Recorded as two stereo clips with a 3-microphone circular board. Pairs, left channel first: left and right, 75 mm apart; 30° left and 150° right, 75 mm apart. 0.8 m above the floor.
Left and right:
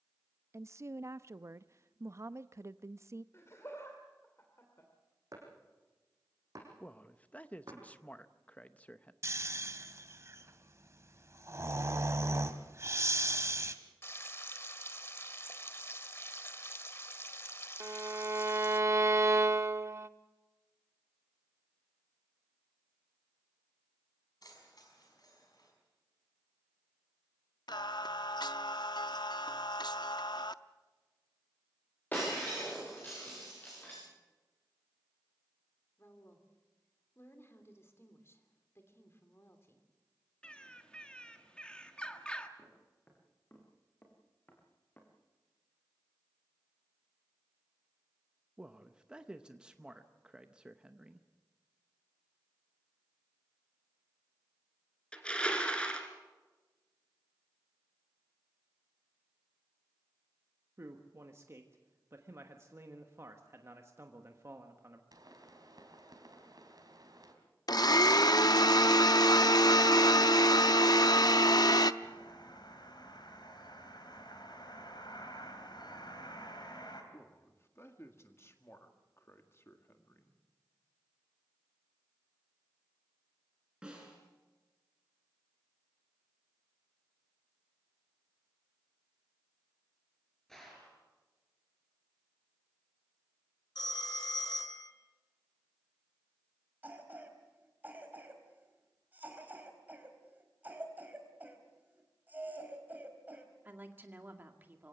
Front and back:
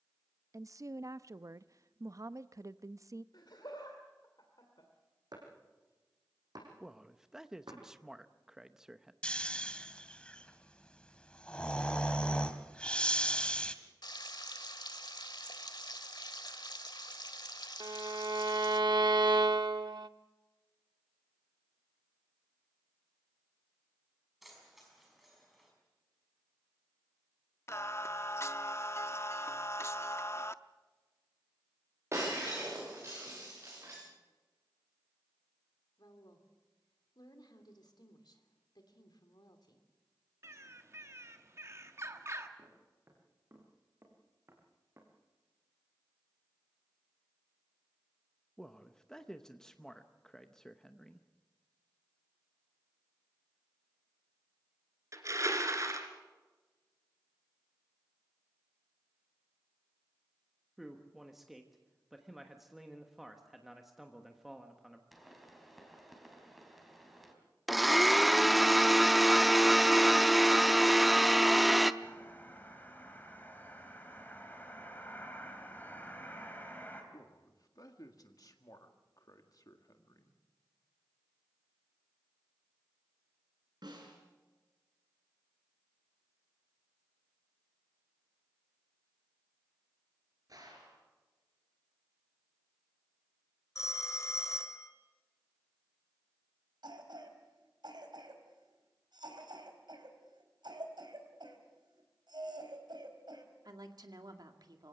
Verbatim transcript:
And soon afterward, Muhammad could have been seen. Well, if that isn't smart, cried Sir Henry. Raoul, learn how to distinguish the king from royalty. Well, if that isn't smart, cried Sir Henry. True, one escaped, but him I had slain in the forest had not I stumbled and fallen upon a... Well, if that isn't smart, cried Sir Henry. I like to know about people.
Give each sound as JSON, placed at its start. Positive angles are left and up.
{"t": 0.5, "sound": "a woman speaking", "azimuth_deg": -130, "distance_m": 0.5}
{"t": 3.3, "sound": "laughter", "azimuth_deg": 40, "distance_m": 2.5}
{"t": 5.3, "sound": "chopping", "azimuth_deg": -130, "distance_m": 6.0}
{"t": 6.8, "sound": "a man speaking", "azimuth_deg": 135, "distance_m": 0.7}
{"t": 9.2, "sound": "snoring", "azimuth_deg": -45, "distance_m": 1.2}
{"t": 14.0, "sound": "frying", "azimuth_deg": 35, "distance_m": 1.2}
{"t": 17.8, "sound": "a violin", "azimuth_deg": -140, "distance_m": 0.7}
{"t": 24.4, "sound": "keys jangling", "azimuth_deg": 120, "distance_m": 5.5}
{"t": 27.7, "sound": "singing", "azimuth_deg": 80, "distance_m": 0.5}
{"t": 32.1, "sound": "breaking glass", "azimuth_deg": 155, "distance_m": 9.5}
{"t": 36.0, "sound": "a woman speaking", "azimuth_deg": 35, "distance_m": 2.5}
{"t": 40.4, "sound": "a bird", "azimuth_deg": 165, "distance_m": 1.4}
{"t": 42.6, "sound": "footsteps", "azimuth_deg": 155, "distance_m": 7.0}
{"t": 48.6, "sound": "a man speaking", "azimuth_deg": -40, "distance_m": 0.8}
{"t": 55.1, "sound": "crushing", "azimuth_deg": 165, "distance_m": 2.0}
{"t": 60.8, "sound": "a man speaking", "azimuth_deg": -65, "distance_m": 1.4}
{"t": 65.1, "sound": "a pop", "azimuth_deg": -60, "distance_m": 3.5}
{"t": 67.7, "sound": "a blender", "azimuth_deg": 120, "distance_m": 0.6}
{"t": 72.0, "sound": "a bird", "azimuth_deg": 95, "distance_m": 3.0}
{"t": 77.1, "sound": "a man speaking", "azimuth_deg": 45, "distance_m": 1.9}
{"t": 83.8, "sound": "a snare drum", "azimuth_deg": -165, "distance_m": 5.5}
{"t": 90.5, "sound": "a gunshot", "azimuth_deg": 175, "distance_m": 5.5}
{"t": 93.8, "sound": "a phone ringing", "azimuth_deg": 70, "distance_m": 1.8}
{"t": 96.8, "sound": "a cough", "azimuth_deg": -155, "distance_m": 4.0}
{"t": 103.7, "sound": "a woman speaking", "azimuth_deg": -150, "distance_m": 2.0}